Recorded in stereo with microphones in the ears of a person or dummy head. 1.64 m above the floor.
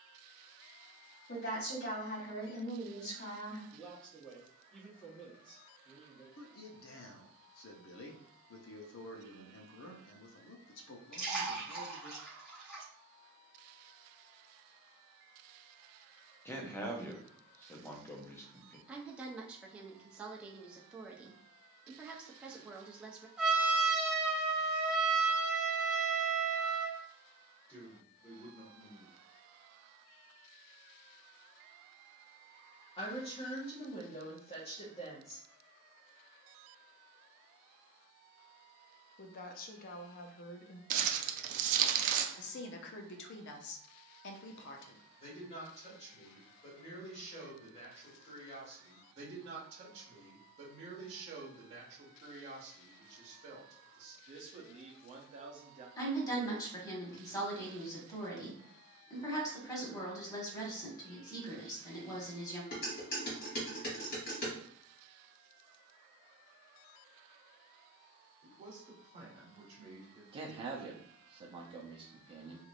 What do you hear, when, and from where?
1.3 s a woman speaking: 65° left (ahead or behind), 1.4 m
3.7 s a man speaking: 10° left (ahead or behind), 1.1 m
6.4 s a man speaking: 80° left, 0.7 m
11.1 s a splash: 10° left (ahead or behind), 1.3 m
16.4 s a man speaking: 20° left (ahead or behind), 0.6 m
18.9 s a woman speaking: 10° right (ahead or behind), 0.7 m
23.4 s a trumpet: 5° right (ahead or behind), 1.1 m
27.7 s a man speaking: 10° left (ahead or behind), 1.1 m
33.0 s a woman speaking: 35° left (ahead or behind), 0.8 m
39.2 s a woman speaking: 45° left (ahead or behind), 0.5 m
40.9 s crumpling: 50° right (ahead or behind), 0.6 m
42.4 s a woman speaking: 60° left (ahead or behind), 0.6 m
45.2 s a man speaking: 40° left (ahead or behind), 1.6 m
49.1 s a man speaking: 45° right (ahead or behind), 1.0 m
54.3 s a man speaking: 35° right (ahead or behind), 0.7 m
56.0 s a woman speaking: 20° left (ahead or behind), 1.4 m
62.7 s dishes clattering: 50° left (ahead or behind), 1.4 m
68.4 s a man speaking: 30° right (ahead or behind), 1.5 m
70.3 s a man speaking: 25° right (ahead or behind), 0.6 m